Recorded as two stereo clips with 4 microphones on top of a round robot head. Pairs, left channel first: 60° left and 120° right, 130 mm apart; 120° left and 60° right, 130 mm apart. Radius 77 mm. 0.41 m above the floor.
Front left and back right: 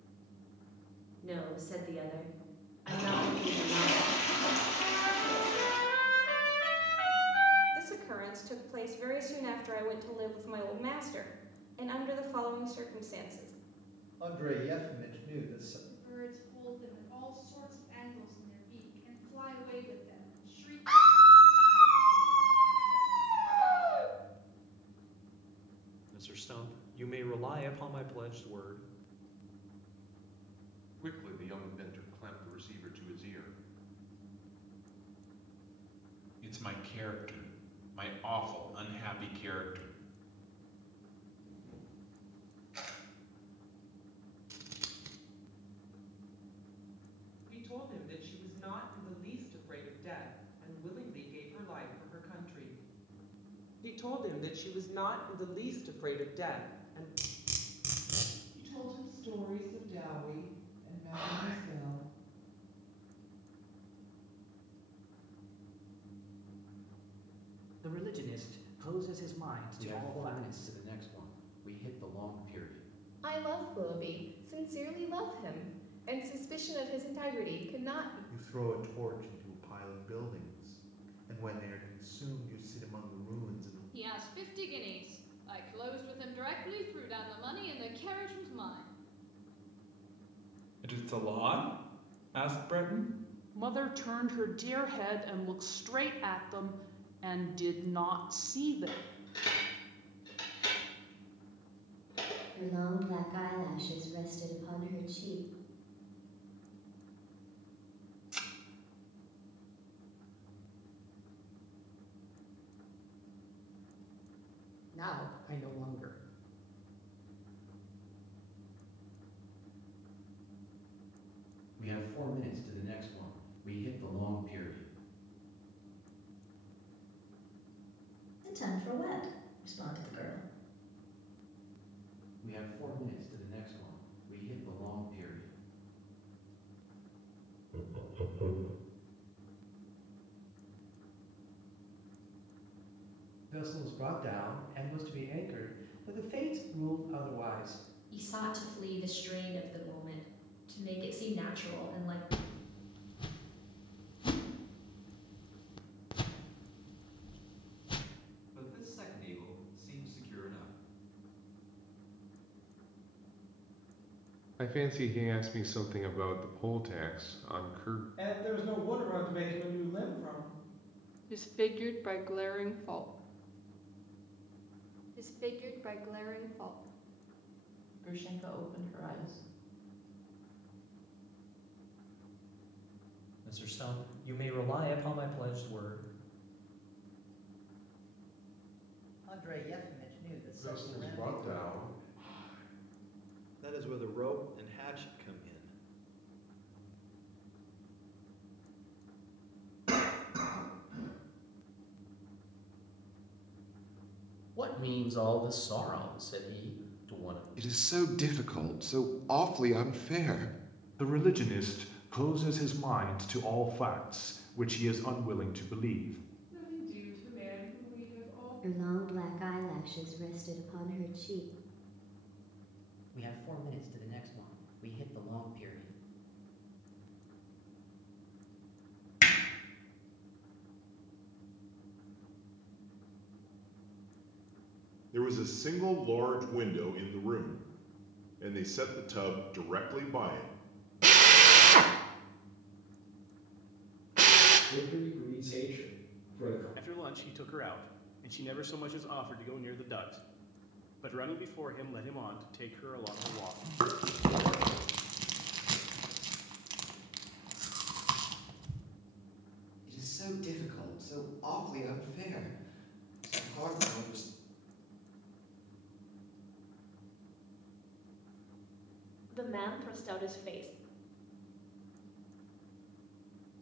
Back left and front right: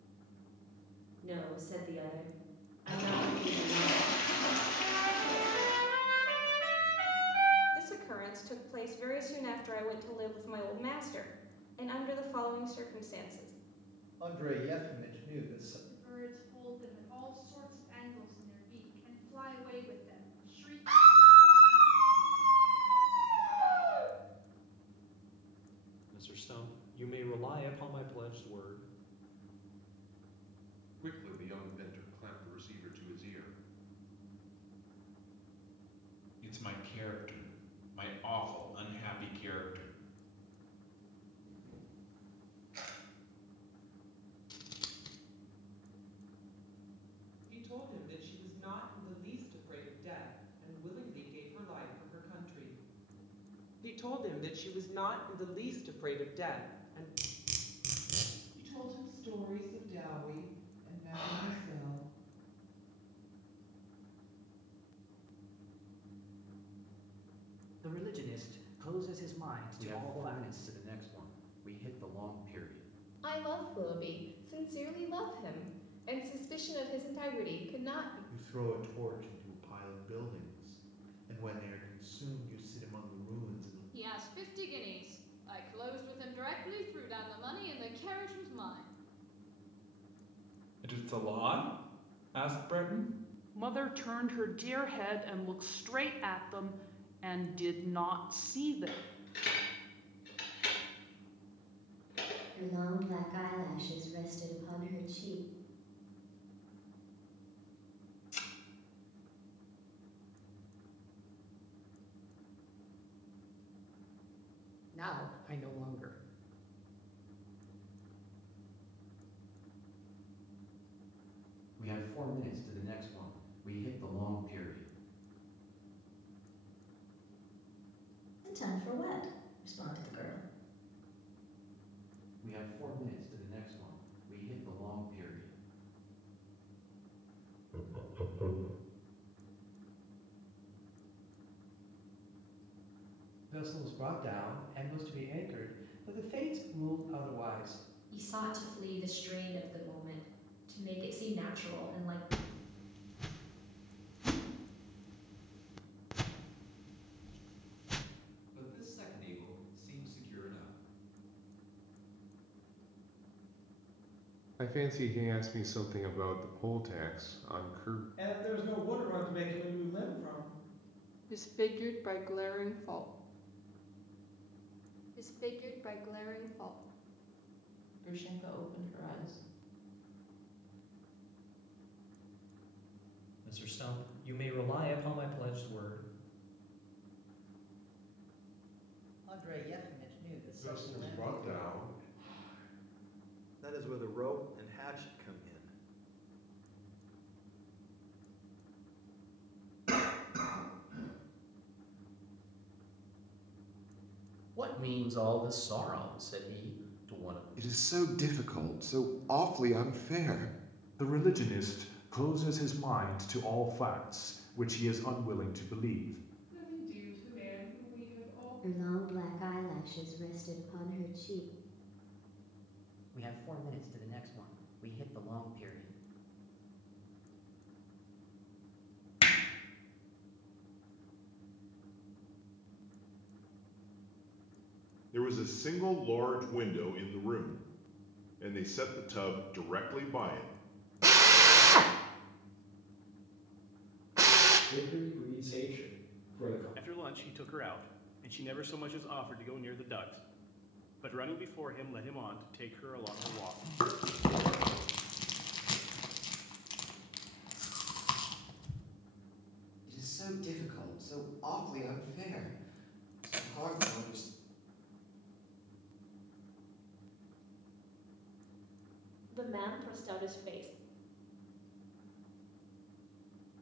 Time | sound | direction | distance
1.2 | a woman speaking | 25° right | 5 m
2.9 | a toilet flushing | 100° left | 2.5 m
4.8 | a trumpet | straight ahead | 5.5 m
7.8 | a woman speaking | straight behind | 1.8 m
14.2 | a man speaking | 90° right | 1.6 m
15.9 | a woman speaking | 20° left | 5.5 m
20.9 | a scream | 30° right | 2.5 m
26.1 | a man speaking | 150° left | 1.3 m
31.0 | a man speaking | 40° right | 2.5 m
36.4 | a man speaking | 145° left | 2 m
41.5 | a camera shutter | 35° right | 2.5 m
44.5 | scissors | 175° left | 0.8 m
47.5 | a woman speaking | 20° right | 3.5 m
53.8 | a woman speaking | 90° left | 1.3 m
57.2 | cutlery clinking | 50° right | 1.2 m
58.6 | a woman speaking | 85° right | 3 m
61.1 | whispering | 160° left | 2.5 m
67.8 | a man speaking | 90° right | 1.2 m
69.8 | a man speaking | 10° left | 1.9 m
73.2 | a woman speaking | 175° left | 1.9 m
78.3 | a man speaking | 60° right | 1.3 m
83.9 | a woman speaking | 100° right | 1.1 m
90.8 | a man speaking | 95° right | 1.6 m
93.5 | a woman speaking | 125° right | 0.9 m
98.9 | a dropped coin | 120° left | 3.5 m
102.6 | a woman speaking | 75° right | 2.5 m
108.3 | a thud | 155° left | 1.1 m
114.9 | a man speaking | 45° left | 1.0 m
121.8 | a man speaking | 60° left | 4.5 m
128.4 | a woman speaking | 85° left | 4.5 m
132.4 | a man speaking | 10° left | 3.5 m
137.7 | laughter | 135° right | 1.5 m
143.5 | a man speaking | 95° right | 2 m
148.1 | a woman speaking | 5° left | 5 m
152.3 | a whoosh | 35° left | 0.6 m
158.6 | a man speaking | 135° left | 4.5 m
164.6 | a man speaking | 50° right | 0.8 m
168.2 | a man speaking | 110° left | 5.5 m
171.3 | a woman speaking | 125° left | 0.9 m
175.2 | a woman speaking | 175° left | 1.1 m
178.0 | a woman speaking | 135° left | 2.5 m
183.4 | a man speaking | 120° left | 2.0 m
189.3 | a man speaking | 15° right | 2.5 m
190.6 | a man speaking | 110° left | 2 m
192.2 | whispering | 45° right | 3 m
193.6 | a man speaking | 115° right | 1.2 m
199.9 | a cough | 70° right | 4.5 m
204.6 | a man speaking | 5° left | 1.6 m
207.6 | a man speaking | 50° right | 0.9 m
211.0 | a man speaking | 125° left | 1.1 m
216.5 | a woman speaking | 125° left | 4 m
218.6 | a woman speaking | 160° left | 1.2 m
223.1 | a man speaking | 55° left | 1.9 m
229.2 | hammering | 80° left | 1.5 m
235.1 | a man speaking | 175° right | 1.0 m
241.0 | a drill | 120° right | 0.8 m
244.7 | a man speaking | 75° left | 4 m
246.8 | a man speaking | 75° left | 0.9 m
253.1 | chewing | straight behind | 0.7 m
259.9 | a man speaking | 70° left | 3.5 m
263.2 | tape being pulled | 20° left | 0.6 m
269.3 | a woman speaking | 20° right | 1.9 m